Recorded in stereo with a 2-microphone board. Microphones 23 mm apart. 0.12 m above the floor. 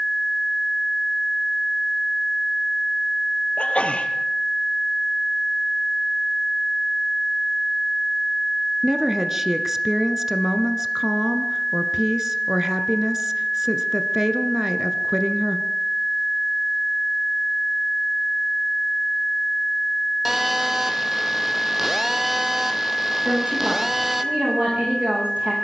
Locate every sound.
3.6 s a sneeze: 65° left (ahead or behind), 3.5 m
8.8 s a woman speaking: 20° right (ahead or behind), 1.5 m
20.2 s a phone buzzing: 15° right (ahead or behind), 1.3 m
23.2 s a woman speaking: 75° right (ahead or behind), 8 m